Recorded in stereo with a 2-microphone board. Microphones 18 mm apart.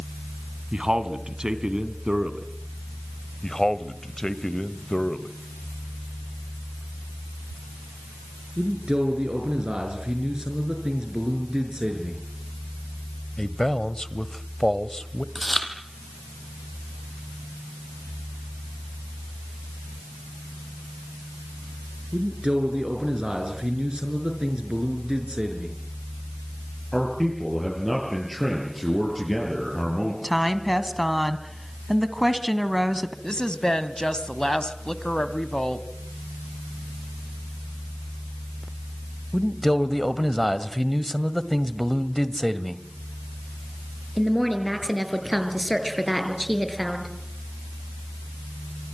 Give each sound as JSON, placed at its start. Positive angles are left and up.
{"t": 0.7, "sound": "a man speaking", "side_deg": -40, "distance_m": 2.5}
{"t": 3.4, "sound": "a man speaking", "side_deg": 35, "distance_m": 1.3}
{"t": 8.6, "sound": "a man speaking", "side_deg": -45, "distance_m": 5.5}
{"t": 13.4, "sound": "a man speaking", "side_deg": 40, "distance_m": 1.1}
{"t": 15.3, "sound": "chewing", "side_deg": 20, "distance_m": 3.0}
{"t": 22.1, "sound": "a man speaking", "side_deg": -70, "distance_m": 4.5}
{"t": 26.9, "sound": "a man speaking", "side_deg": -10, "distance_m": 7.0}
{"t": 30.2, "sound": "a woman speaking", "side_deg": -5, "distance_m": 2.0}
{"t": 33.2, "sound": "a woman speaking", "side_deg": 50, "distance_m": 1.7}
{"t": 39.3, "sound": "a man speaking", "side_deg": 30, "distance_m": 1.6}
{"t": 44.2, "sound": "a woman speaking", "side_deg": -15, "distance_m": 5.0}